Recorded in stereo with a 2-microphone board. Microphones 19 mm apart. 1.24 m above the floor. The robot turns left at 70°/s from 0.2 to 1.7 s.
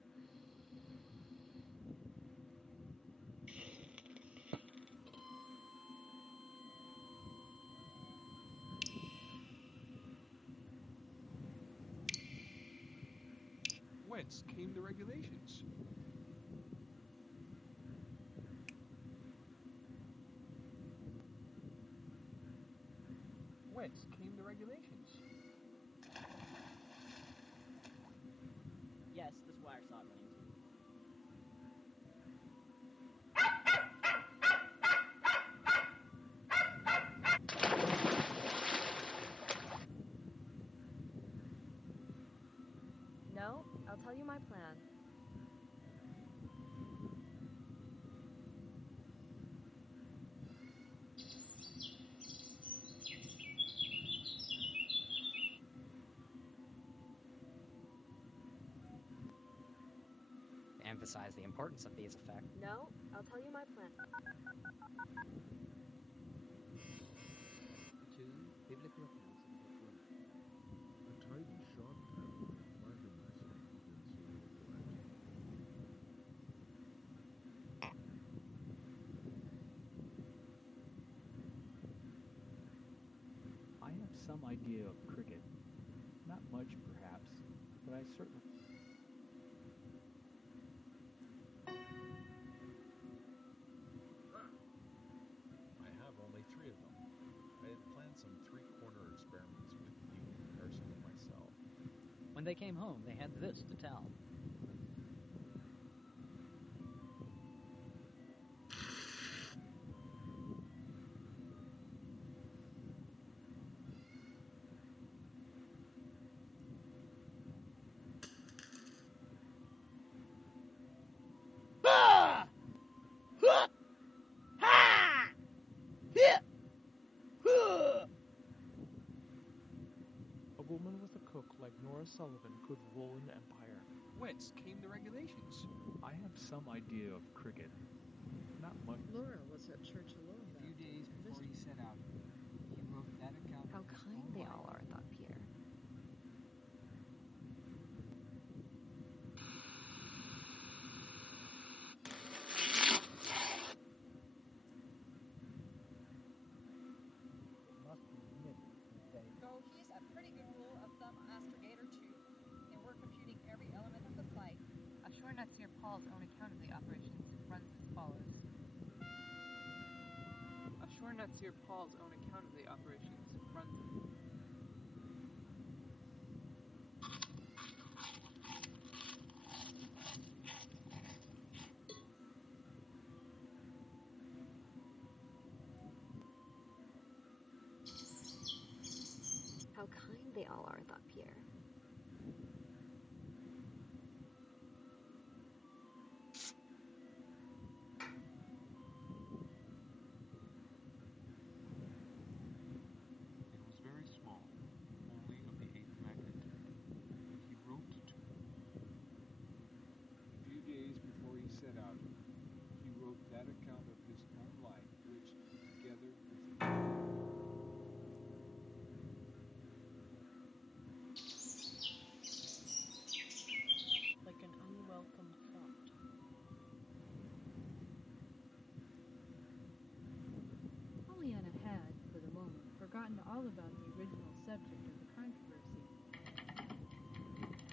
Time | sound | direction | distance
3.5 | a hiss | 85° right | ?
5.1 | a violin | 55° right (ahead or behind) | ?
8.8 | dripping | 50° right (ahead or behind) | ?
14.0 | a man speaking | 45° right (ahead or behind) | ?
18.7 | a finger snap | centre (ahead or behind) | ?
23.7 | a man speaking | 65° right (ahead or behind) | ?
26.0 | a splash | 40° right (ahead or behind) | ?
29.1 | a man speaking | 30° right (ahead or behind) | ?
33.4 | a dog barking | 45° left (ahead or behind) | ?
37.5 | a splash | 55° left (ahead or behind) | ?
43.3 | a woman speaking | 55° right (ahead or behind) | ?
51.2 | a bird | 60° right (ahead or behind) | ?
60.8 | a man speaking | 10° right (ahead or behind) | ?
62.5 | a woman speaking | 90° right | ?
64.0 | a phone buzzing | 65° right (ahead or behind) | ?
68.0 | a man speaking | 65° left (ahead or behind) | ?
71.1 | a man speaking | 20° right (ahead or behind) | ?
77.8 | tapping | 15° left (ahead or behind) | ?
83.8 | a man speaking | centre (ahead or behind) | ?
91.7 | a piano | 50° right (ahead or behind) | ?
94.3 | a shout | 90° right | ?
95.8 | a man speaking | 10° left (ahead or behind) | ?
102.3 | a man speaking | 80° right | ?
108.7 | tearing paper | 25° right (ahead or behind) | ?
118.2 | a dropped coin | 25° right (ahead or behind) | ?
121.8 | a scream | 55° right (ahead or behind) | ?
130.6 | a woman speaking | 50° left (ahead or behind) | ?
134.1 | a man speaking | 15° right (ahead or behind) | ?
136.0 | a man speaking | 50° right (ahead or behind) | ?
139.1 | a woman speaking | 10° right (ahead or behind) | ?
140.5 | a man speaking | 15° right (ahead or behind) | ?
143.7 | a woman speaking | 65° left (ahead or behind) | ?
149.4 | a hiss | 85° right | ?
152.1 | chopping | 55° right (ahead or behind) | ?
157.7 | a man speaking | 70° left (ahead or behind) | ?
159.4 | a woman speaking | 5° right (ahead or behind) | ?
165.0 | a woman speaking | 85° left | ?
169.0 | a trumpet | 25° left (ahead or behind) | ?
170.8 | a woman speaking | 75° right (ahead or behind) | ?
177.0 | chewing | 75° left (ahead or behind) | ?
181.9 | a cowbell | 85° right | ?
187.9 | a bird | 10° right (ahead or behind) | ?
189.7 | a woman speaking | 75° left (ahead or behind) | ?
196.3 | tearing paper | 5° left (ahead or behind) | ?
198.0 | a clap | 45° left (ahead or behind) | ?
203.5 | a man speaking | 75° right (ahead or behind) | ?
210.3 | a man speaking | 15° left (ahead or behind) | ?
216.6 | a piano | 35° left (ahead or behind) | ?
221.2 | a bird | 35° right (ahead or behind) | ?
224.2 | a woman speaking | 85° right | ?
231.1 | a woman speaking | 55° left (ahead or behind) | ?
236.1 | typing on a keyboard | 60° left (ahead or behind) | ?